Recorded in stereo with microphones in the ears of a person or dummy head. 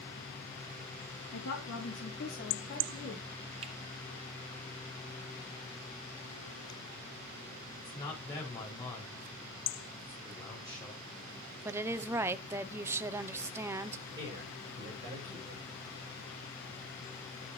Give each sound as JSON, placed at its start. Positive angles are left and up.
{"t": 1.3, "sound": "a woman speaking", "side_deg": 85, "distance_m": 2.0}
{"t": 3.6, "sound": "a finger snap", "side_deg": -35, "distance_m": 1.4}
{"t": 7.8, "sound": "a man speaking", "side_deg": 20, "distance_m": 3.5}
{"t": 11.7, "sound": "a woman speaking", "side_deg": -15, "distance_m": 0.5}
{"t": 14.2, "sound": "a man speaking", "side_deg": -20, "distance_m": 7.5}